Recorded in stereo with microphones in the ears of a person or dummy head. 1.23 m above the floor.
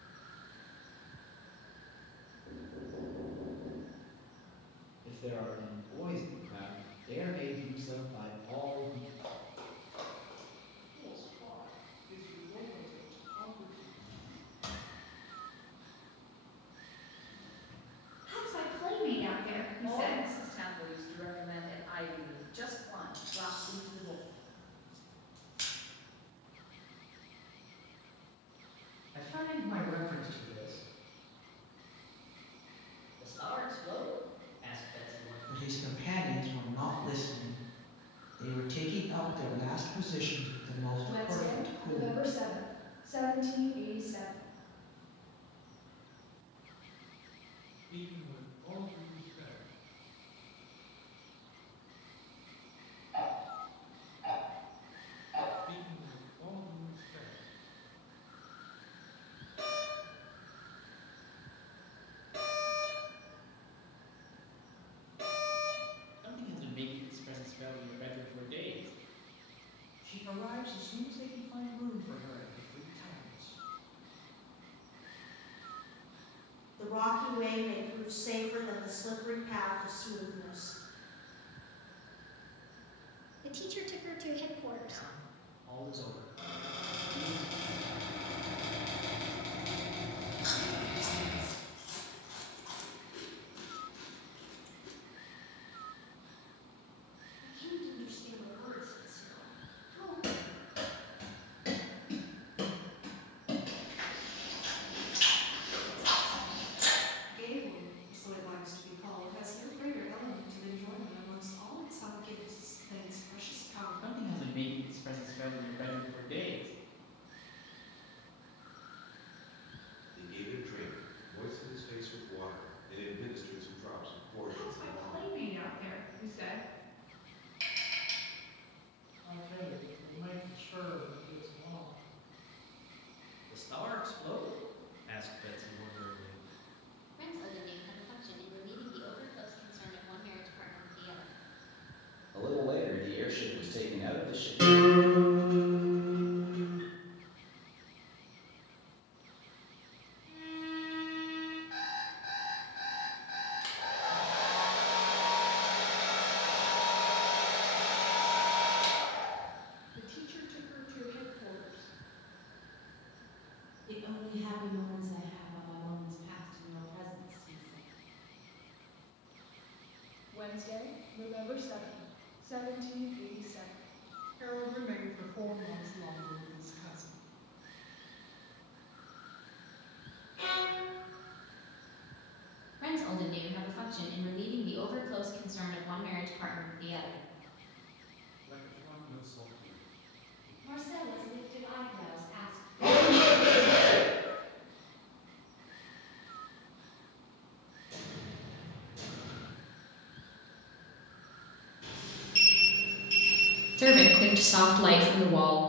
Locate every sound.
2.5 s knocking: 80° left, 1.6 m
5.0 s a man speaking: 30° left (ahead or behind), 1.3 m
9.2 s running footsteps: 45° left (ahead or behind), 1.8 m; by 10.5 s 10° left (ahead or behind), 1.9 m
10.8 s a woman speaking: 25° left (ahead or behind), 1.5 m
14.0 s a drawer: 35° left (ahead or behind), 0.7 m
18.2 s a woman speaking: 50° left (ahead or behind), 0.7 m
19.8 s a woman speaking: 10° left (ahead or behind), 1.0 m
23.1 s tape being pulled: 20° right (ahead or behind), 0.9 m
29.1 s a man speaking: 20° right (ahead or behind), 1.8 m
33.2 s a man speaking: 25° left (ahead or behind), 1.9 m
35.5 s a woman speaking: 65° left (ahead or behind), 1.2 m
41.0 s a woman speaking: 75° left (ahead or behind), 1.6 m
47.9 s a man speaking: 65° left (ahead or behind), 1.1 m
53.1 s ticking: 15° right (ahead or behind), 1.5 m
55.7 s a man speaking: 70° left (ahead or behind), 0.5 m
59.6 s a doorbell: 30° right (ahead or behind), 1.0 m
66.2 s a man speaking: 30° right (ahead or behind), 0.7 m
70.0 s a man speaking: 15° left (ahead or behind), 0.8 m
76.8 s a woman speaking: 35° left (ahead or behind), 0.9 m
83.4 s a woman speaking: 65° right (ahead or behind), 0.5 m
84.9 s a man speaking: 15° right (ahead or behind), 0.5 m
86.4 s a squeak: 50° left (ahead or behind), 1.2 m
90.4 s chewing: 80° left, 0.5 m
97.4 s a woman speaking: 85° left, 1.5 m
100.2 s running footsteps: 40° left (ahead or behind), 1.8 m; by 103.6 s 25° left (ahead or behind), 1.8 m
103.7 s chewing: 35° left (ahead or behind), 1.3 m
107.3 s a woman speaking: 45° left (ahead or behind), 1.2 m
114.0 s a man speaking: 55° left (ahead or behind), 0.6 m
120.2 s a man speaking: 35° left (ahead or behind), 1.9 m
124.5 s a woman speaking: 75° left (ahead or behind), 1.7 m
127.6 s tapping: 20° right (ahead or behind), 1.2 m
129.2 s a man speaking: 80° left, 1.5 m
133.5 s a man speaking: 60° left (ahead or behind), 0.8 m
137.2 s a woman speaking: 30° left (ahead or behind), 0.7 m
142.3 s a man speaking: 25° right (ahead or behind), 0.7 m
144.6 s a guitar: 25° right (ahead or behind), 0.9 m
150.3 s a violin: 50° left (ahead or behind), 2.0 m
151.7 s an alarm clock: 50° left (ahead or behind), 1.3 m
153.6 s a hair dryer: 75° left (ahead or behind), 0.8 m
160.0 s a woman speaking: 45° left (ahead or behind), 0.7 m
163.9 s a woman speaking: 25° right (ahead or behind), 0.8 m
170.3 s a woman speaking: 15° left (ahead or behind), 0.7 m
174.4 s a woman speaking: 55° right (ahead or behind), 0.9 m
180.4 s a violin: 65° left (ahead or behind), 0.9 m
182.8 s a woman speaking: 85° left, 1.1 m
188.4 s a man speaking: 45° left (ahead or behind), 1.3 m
190.6 s a woman speaking: 30° right (ahead or behind), 1.9 m
192.8 s a shout: 50° left (ahead or behind), 1.1 m
197.9 s an explosion: 35° right (ahead or behind), 1.1 m
201.8 s a sliding door: 80° left, 1.3 m
203.8 s a woman speaking: 5° left (ahead or behind), 0.6 m